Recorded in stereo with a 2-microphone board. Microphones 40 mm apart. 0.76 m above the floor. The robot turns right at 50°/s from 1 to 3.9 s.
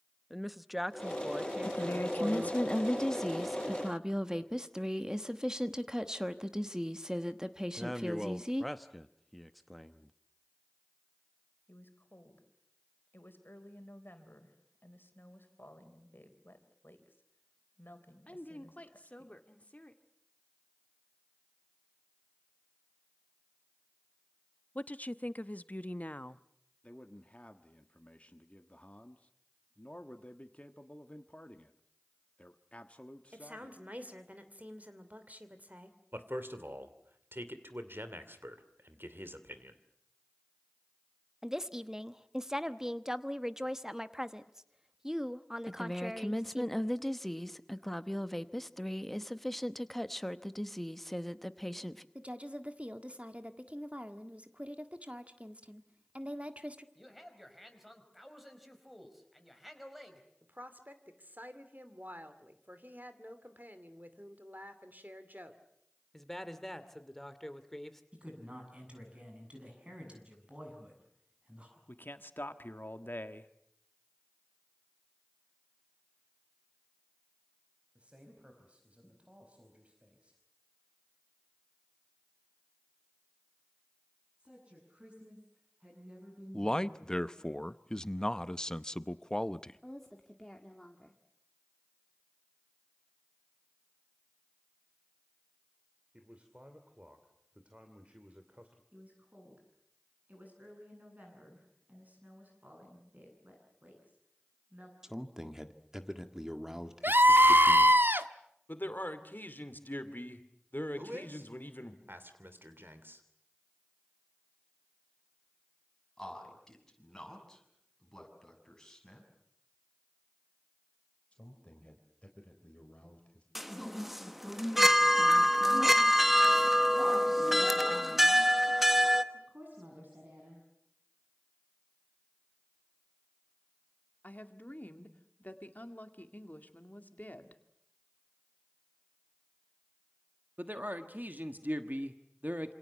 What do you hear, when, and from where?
0.3 s a woman speaking: 175° right, 0.7 m; by 2.6 s 95° right, 0.7 m
1.6 s a woman speaking: 90° left, 1.1 m; by 8.7 s 160° right, 1.1 m
7.8 s a man speaking: centre (ahead or behind), 0.7 m
11.7 s a woman speaking: 65° left (ahead or behind), 4 m
18.3 s a woman speaking: 40° left (ahead or behind), 2.0 m
24.8 s a woman speaking: 40° left (ahead or behind), 0.8 m
26.8 s a man speaking: 30° left (ahead or behind), 1.3 m
33.3 s a woman speaking: 45° right (ahead or behind), 2.5 m
36.1 s a man speaking: 70° right (ahead or behind), 2.5 m
41.4 s a woman speaking: 15° right (ahead or behind), 1.0 m
45.7 s a woman speaking: centre (ahead or behind), 1.0 m
52.1 s a woman speaking: 35° right (ahead or behind), 1.7 m
57.0 s a man speaking: 5° right (ahead or behind), 4.5 m
60.4 s a woman speaking: 50° right (ahead or behind), 2.5 m
66.1 s a man speaking: 5° left (ahead or behind), 2 m
68.1 s a man speaking: 30° right (ahead or behind), 7.5 m
71.9 s a man speaking: 60° left (ahead or behind), 1.6 m
78.0 s a man speaking: 30° right (ahead or behind), 4.5 m
84.4 s a woman speaking: 40° right (ahead or behind), 8 m
86.5 s a man speaking: 15° left (ahead or behind), 0.7 m
89.8 s a woman speaking: 10° left (ahead or behind), 1.9 m
96.1 s a man speaking: 35° right (ahead or behind), 2.5 m
98.9 s a woman speaking: 45° right (ahead or behind), 10 m
105.0 s a man speaking: 10° right (ahead or behind), 1.8 m
107.0 s a scream: 70° right (ahead or behind), 1.5 m
108.7 s a man speaking: 55° left (ahead or behind), 2.5 m
111.0 s a man speaking: 70° right (ahead or behind), 3 m
116.2 s a man speaking: 15° left (ahead or behind), 6.5 m
121.3 s a man speaking: 30° left (ahead or behind), 4 m
123.5 s a chime: 5° right (ahead or behind), 1.3 m
129.3 s a woman speaking: 55° right (ahead or behind), 6.5 m
134.2 s a woman speaking: 45° left (ahead or behind), 2 m
140.6 s a man speaking: 50° right (ahead or behind), 1.4 m